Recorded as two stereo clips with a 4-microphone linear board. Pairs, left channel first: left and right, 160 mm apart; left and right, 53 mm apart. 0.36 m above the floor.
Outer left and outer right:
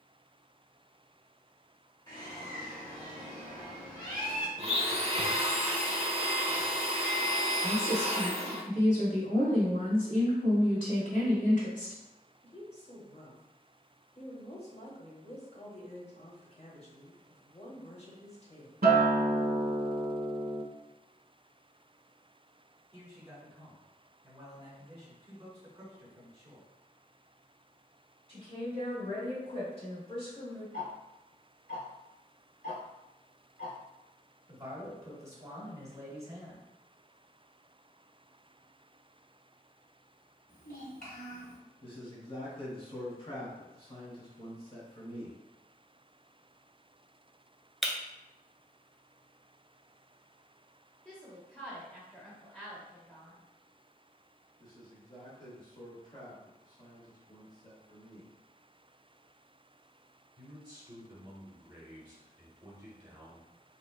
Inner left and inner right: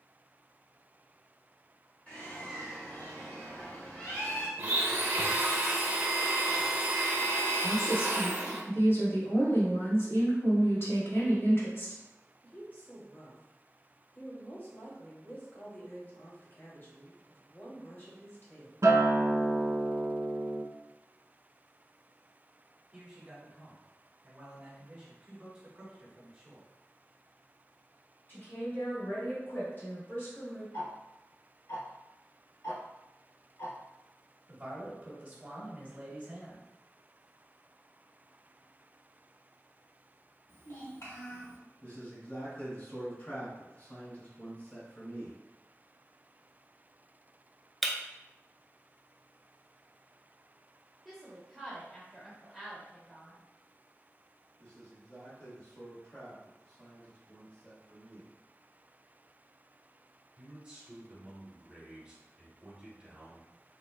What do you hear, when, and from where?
2.1 s a bird: 25° left (ahead or behind), 1.2 m
4.6 s a blender: 40° right (ahead or behind), 0.7 m
7.6 s a woman speaking: 55° left (ahead or behind), 1.6 m
12.4 s a woman speaking: 40° left (ahead or behind), 1.2 m
18.8 s a guitar: 70° right (ahead or behind), 0.5 m
22.9 s a man speaking: 20° right (ahead or behind), 1.4 m
28.3 s a woman speaking: 40° left (ahead or behind), 1.8 m
30.7 s ticking: 70° left (ahead or behind), 1.2 m
34.5 s a man speaking: 20° right (ahead or behind), 1.1 m
40.5 s a child speaking: 70° left (ahead or behind), 1.7 m
41.8 s a man speaking: 35° left (ahead or behind), 1.2 m
47.8 s breaking glass: centre (ahead or behind), 0.6 m
51.0 s a woman speaking: 5° left (ahead or behind), 0.9 m
54.6 s a man speaking: 25° left (ahead or behind), 1.4 m
60.4 s a man speaking: 25° right (ahead or behind), 1.2 m